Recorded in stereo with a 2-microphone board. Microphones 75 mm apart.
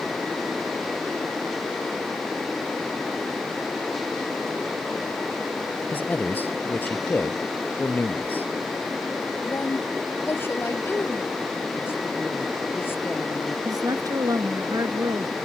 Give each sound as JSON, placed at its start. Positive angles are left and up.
{"t": 5.9, "sound": "a man speaking", "side_deg": 25}
{"t": 9.4, "sound": "a woman speaking", "side_deg": 30}
{"t": 13.7, "sound": "a woman speaking", "side_deg": -55}